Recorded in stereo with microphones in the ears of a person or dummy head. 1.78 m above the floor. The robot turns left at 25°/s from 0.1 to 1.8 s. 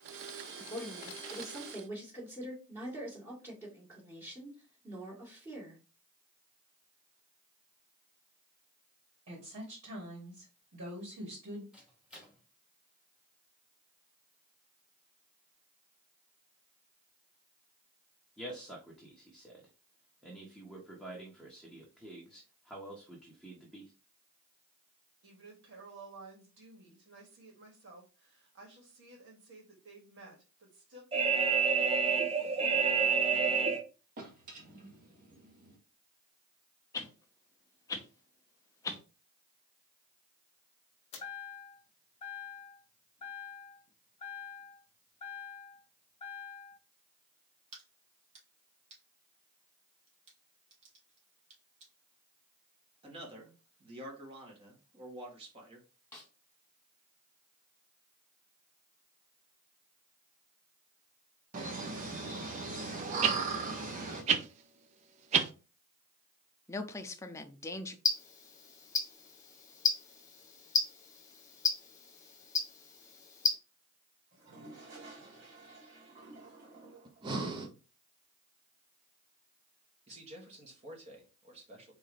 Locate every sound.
0.6 s a woman speaking: 20° left, 2.5 m; by 5.8 s 10° right, 2.5 m
9.3 s a woman speaking: 65° right (ahead or behind), 2.5 m
11.7 s a microwave: centre (ahead or behind), 1.9 m
18.4 s a man speaking: 5° right (ahead or behind), 1.1 m
25.2 s a woman speaking: 65° right (ahead or behind), 2.5 m
31.1 s an alarm: 30° right (ahead or behind), 0.8 m
34.2 s a drawer: 45° right (ahead or behind), 1.7 m
36.9 s a whoosh: 20° left (ahead or behind), 0.6 m
41.1 s a chime: 35° left (ahead or behind), 0.9 m
47.7 s a crack: 35° right (ahead or behind), 1.7 m
53.0 s a man speaking: 30° right (ahead or behind), 2 m
56.1 s a snare drum: 15° left (ahead or behind), 1.9 m
61.5 s laughter: 45° right (ahead or behind), 1.0 m
63.2 s a whoosh: 35° right (ahead or behind), 0.7 m
66.7 s a woman speaking: 15° left (ahead or behind), 0.7 m
68.0 s ticking: 20° left (ahead or behind), 1.3 m
74.3 s a toilet flushing: 60° right (ahead or behind), 2.5 m
77.0 s breathing: 25° right (ahead or behind), 0.9 m
80.1 s a man speaking: 35° right (ahead or behind), 1.9 m